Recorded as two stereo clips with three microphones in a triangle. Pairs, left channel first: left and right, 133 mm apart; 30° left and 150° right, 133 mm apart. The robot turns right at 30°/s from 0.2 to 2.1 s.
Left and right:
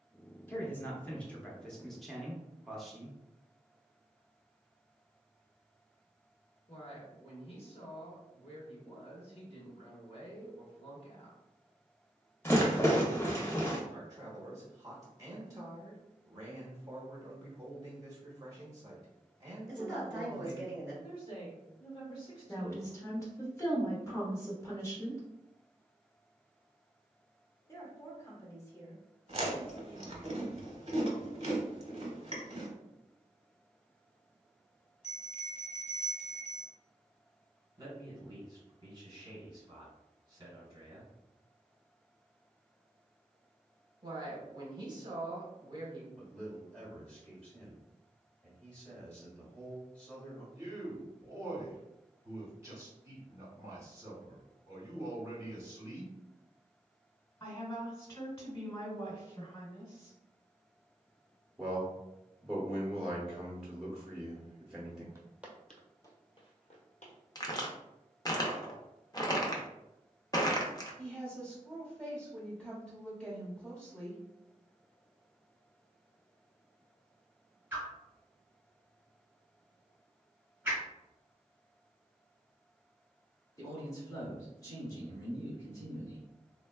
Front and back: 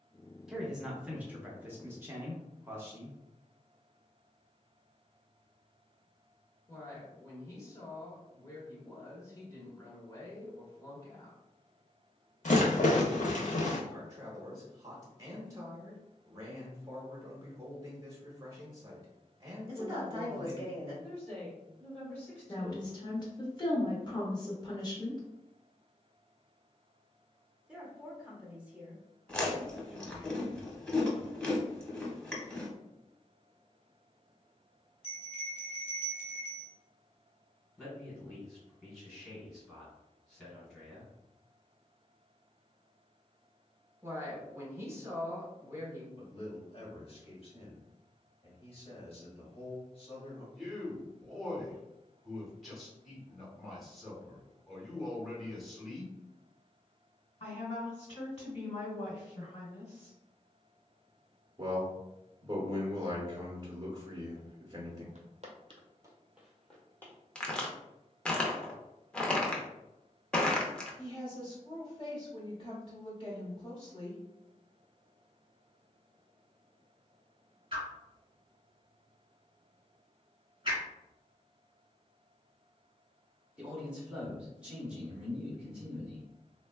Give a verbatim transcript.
"Carrie has not finished her breakfast, Miss Channing," quoth she. Why, when he saw where he was, he didn't run away or flunk out. Our travelers, hot and tired, ran forward on beholding this refreshing sight, and Isabel Dike was in... getting in the Thursday, November sixteenth. Now it is time to fulfill my promise of punishment. There are four companies here. Let me at least reach a shady spot, said Andrea. Why, when he saw where he... But little ever escapes him, and he says that the whole southern... You, boy, who have just eaten up my supper, are you already asleep? I have asked her to be my wife, Your Highness. Well, but when will I come to look for you, if anything? He has a squirrel face when you come to look at him closely. The audience flows, changing and renewed continually.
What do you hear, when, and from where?
0.5 s a man speaking: 130° left, 0.7 m; by 3.2 s straight behind, 0.7 m
6.7 s a woman speaking: 85° left, 1.0 m
12.4 s a rattle: 25° left, 0.6 m
13.9 s a man speaking: 115° right, 0.8 m
19.7 s a woman speaking: 130° right, 1.1 m
21.0 s a woman speaking: 100° left, 1.6 m
22.5 s a woman speaking: 40° left, 0.9 m
27.7 s a woman speaking: 140° left, 1.0 m
29.3 s chewing: 50° right, 0.8 m
35.0 s a bell: 65° left, 0.9 m
37.8 s a man speaking: 55° right, 1.6 m
44.0 s a woman speaking: 95° right, 0.9 m
46.2 s a man speaking: 10° left, 1.2 m
50.5 s a man speaking: 60° right, 1.3 m
57.4 s a woman speaking: 30° left, 1.8 m
61.6 s a man speaking: 175° right, 0.9 m
65.2 s footsteps: 160° right, 0.9 m; by 67.2 s 100° left, 1.1 m
67.3 s a crack: 105° left, 0.5 m
71.0 s a woman speaking: 10° left, 1.3 m
77.7 s a whoosh: 155° right, 1.5 m
83.6 s a man speaking: 135° left, 1.5 m